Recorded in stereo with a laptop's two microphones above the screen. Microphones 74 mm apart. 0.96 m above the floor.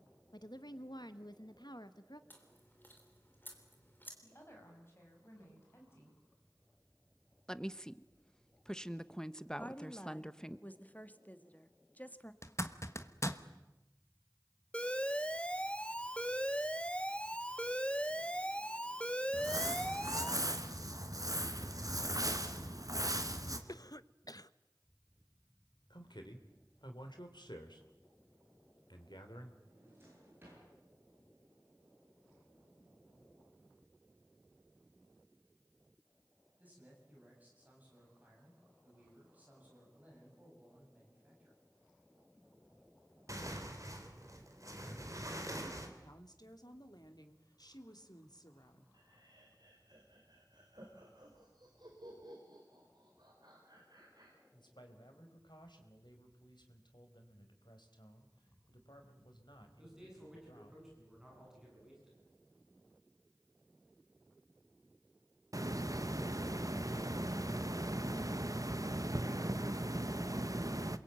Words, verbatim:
by delivering Huarn, who is in the power of the Pro... The other armchair remained empty. Let me see. Pushing the coins about Marty with her slender finger. Was the first visitor, just for... Come, Kitty. I want you upstairs. And gathering. The smith erects some sort of iron, the weaver some sort of linen or woolen manufacture. Downstairs on the landing, she was soon surrounded. In spite of every precaution, the labor policeman told them in a depressed tone, the department was not... Those days for which you reproached me were not altogether wasted.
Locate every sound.
0.3 s a woman speaking: 70° left (ahead or behind), 1.0 m
2.3 s chewing: 25° left (ahead or behind), 3.5 m
4.2 s a woman speaking: 35° left (ahead or behind), 5.5 m
7.5 s a woman speaking: 10° left (ahead or behind), 1.2 m
9.6 s a woman speaking: 20° left (ahead or behind), 2.0 m
12.4 s a zipper: 40° left (ahead or behind), 1.1 m
14.7 s an alarm: 15° left (ahead or behind), 1.3 m
19.3 s crumpling: 55° right (ahead or behind), 2.5 m
23.7 s a cough: 55° left (ahead or behind), 0.9 m
25.9 s a man speaking: 85° left, 3 m
29.6 s a drawer: 30° right (ahead or behind), 9 m
36.6 s a man speaking: 20° right (ahead or behind), 8 m
43.3 s tearing paper: 45° right (ahead or behind), 3.5 m
46.0 s a woman speaking: 65° left (ahead or behind), 2.5 m
48.9 s laughter: 70° right (ahead or behind), 4.5 m
54.5 s a man speaking: 85° left, 4.5 m
59.8 s a man speaking: 5° right (ahead or behind), 8 m
65.5 s a hiss: 50° right (ahead or behind), 1.0 m